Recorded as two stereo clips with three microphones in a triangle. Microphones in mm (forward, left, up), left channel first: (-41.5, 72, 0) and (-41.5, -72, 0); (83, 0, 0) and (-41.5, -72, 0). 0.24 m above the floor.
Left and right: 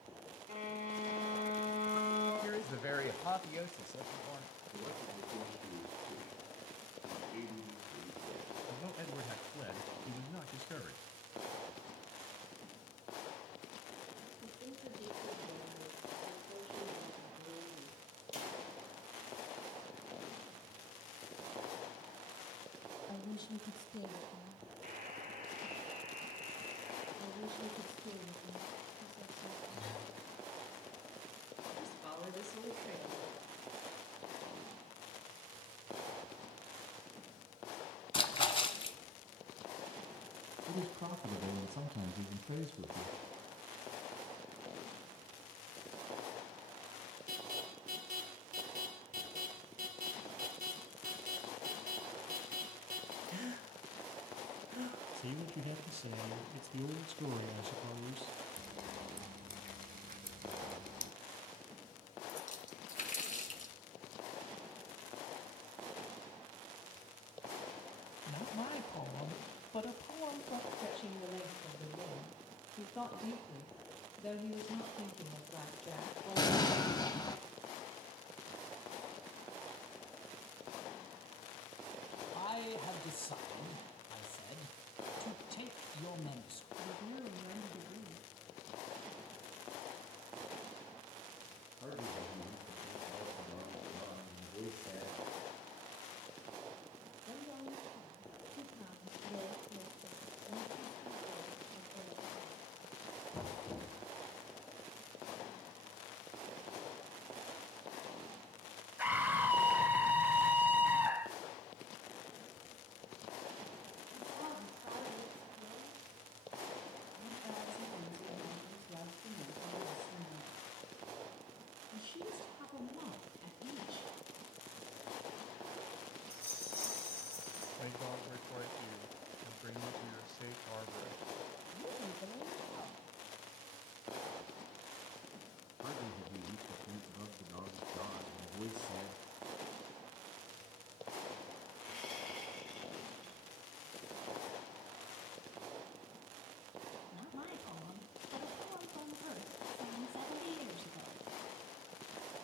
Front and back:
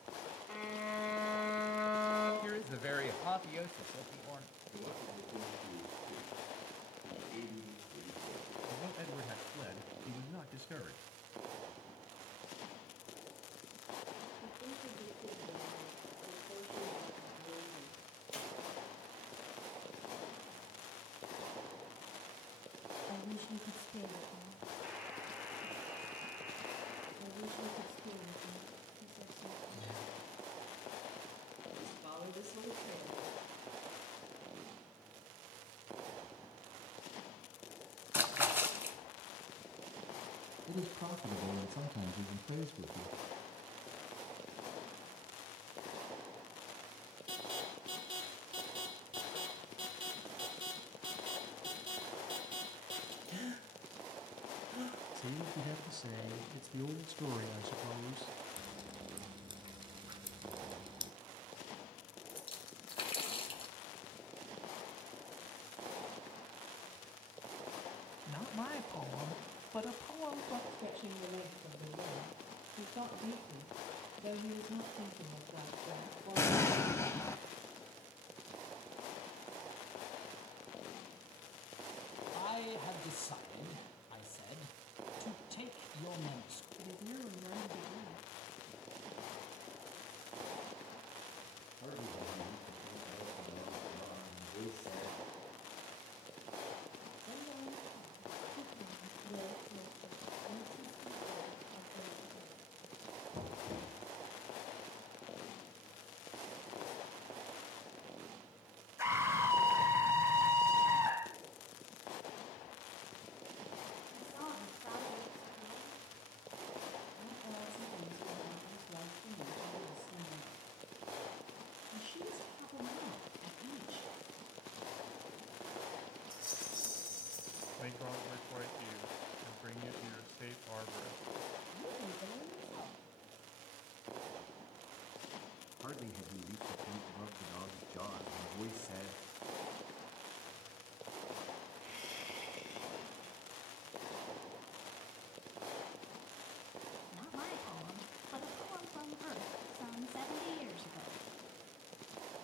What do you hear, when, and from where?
0.5 s a violin: 55° right, 4.5 m
2.4 s a woman speaking: 80° left, 0.9 m
4.7 s a man speaking: 150° right, 9 m
8.7 s a man speaking: 150° left, 1.1 m
14.4 s a woman speaking: 45° right, 6 m
18.3 s a clap: 55° right, 6.5 m
23.1 s a woman speaking: 85° left, 1.5 m
24.8 s a buzzer: 70° right, 5 m
27.2 s a woman speaking: 150° right, 3 m
29.7 s a guitar: 5° right, 9.5 m
31.8 s a woman speaking: straight behind, 4.5 m
38.1 s a splash: 140° left, 1.4 m
40.7 s a man speaking: 120° right, 1.6 m
47.3 s an alarm: 95° right, 4 m
53.2 s a gasp: 110° right, 4 m
55.1 s a man speaking: 100° right, 1.3 m
58.6 s dripping: 90° right, 0.7 m
62.3 s a splash: 75° left, 3 m
68.3 s a woman speaking: 100° left, 1.6 m
70.7 s a woman speaking: 175° left, 6 m
76.4 s an explosion: 75° left, 1.5 m
82.3 s a man speaking: 55° left, 1.7 m
86.8 s a woman speaking: 105° right, 1.9 m
91.8 s a man speaking: 10° right, 6 m
97.3 s a woman speaking: 15° right, 5 m
103.3 s knocking: 170° left, 6 m
109.0 s a scream: 135° right, 1.0 m
114.1 s a woman speaking: 40° right, 10 m
117.2 s a woman speaking: 20° right, 6.5 m
121.9 s a woman speaking: 145° right, 3.5 m
126.3 s a rattle: 10° left, 6.5 m
127.8 s a man speaking: 90° left, 1.0 m
131.7 s a woman speaking: 50° left, 1.1 m
135.8 s a man speaking: 40° right, 1.7 m
141.8 s a whoosh: 5° left, 10 m
147.1 s a woman speaking: 55° right, 2.5 m